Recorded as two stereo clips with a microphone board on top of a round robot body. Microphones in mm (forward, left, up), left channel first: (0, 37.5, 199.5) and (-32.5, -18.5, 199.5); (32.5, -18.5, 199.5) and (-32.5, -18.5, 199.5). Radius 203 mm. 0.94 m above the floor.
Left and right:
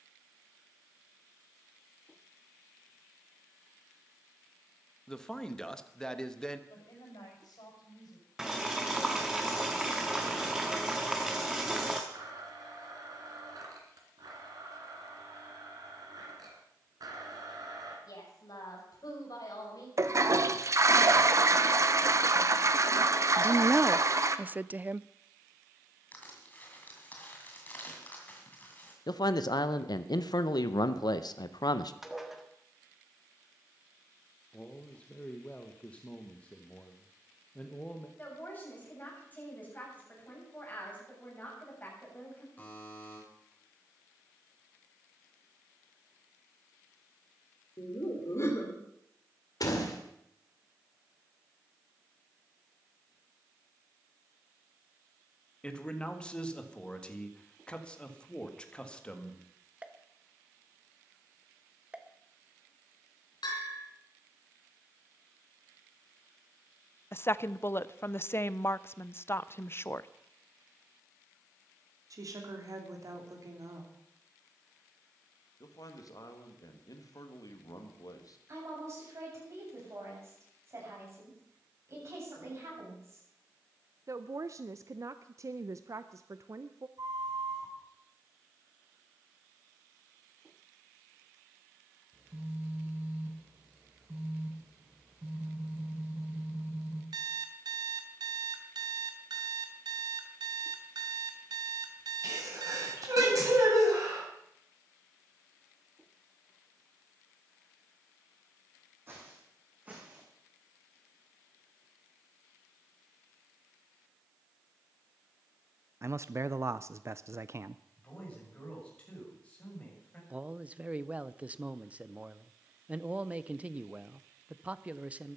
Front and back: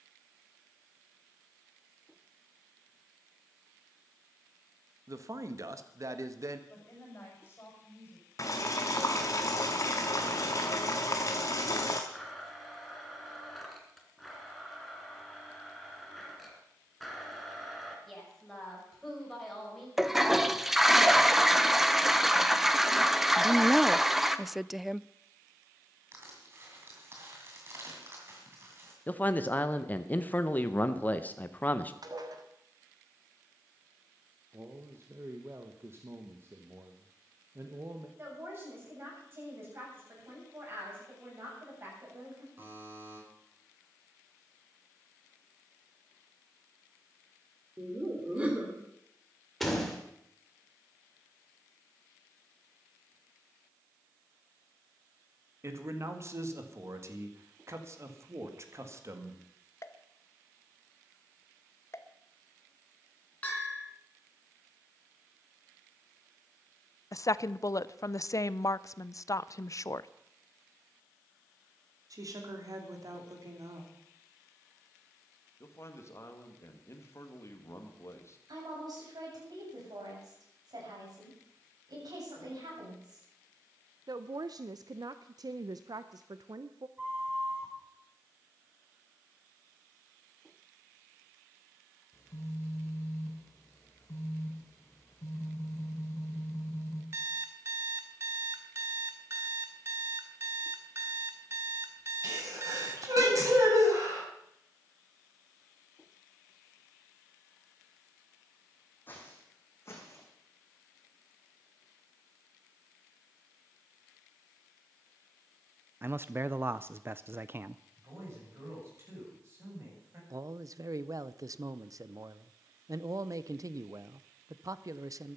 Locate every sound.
5.1 s a man speaking: 140° left, 1.2 m
6.7 s a woman speaking: 55° left, 7 m
8.4 s boiling: 40° right, 0.6 m
12.1 s a blender: 90° right, 2 m
18.1 s a woman speaking: 85° left, 5.5 m
20.0 s a toilet flushing: 95° right, 1.2 m
23.4 s a woman speaking: 95° right, 0.5 m
26.1 s crushing: 125° left, 2.5 m
29.1 s a man speaking: 65° left, 0.7 m
32.0 s dishes clattering: 155° left, 1.3 m
34.5 s a man speaking: 130° left, 1.3 m
38.2 s a woman speaking: 125° left, 8 m
42.6 s a buzzer: 125° left, 6.5 m
47.8 s laughter: 110° left, 3 m
49.6 s a door slam: 85° left, 2.5 m
55.6 s a man speaking: 135° left, 1.9 m
59.8 s a pop: 50° right, 0.9 m
63.4 s a bell: 70° left, 4 m
67.1 s a woman speaking: 15° left, 0.6 m
72.1 s a woman speaking: 150° right, 3 m
75.6 s a man speaking: 40° left, 2 m
78.5 s a woman speaking: 165° right, 7.5 m
84.1 s a woman speaking: 160° right, 0.6 m
87.0 s a flute: 115° right, 5.5 m
92.1 s a phone buzzing: 50° right, 4 m
97.1 s an alarm clock: 135° right, 1.0 m
102.2 s a sneeze: 150° right, 9.5 m
109.1 s footsteps: 65° right, 2.5 m; by 110.3 s 45° right, 3.5 m
116.0 s a man speaking: 140° right, 0.6 m
118.0 s a man speaking: 130° left, 7.5 m
120.3 s a man speaking: 175° left, 0.8 m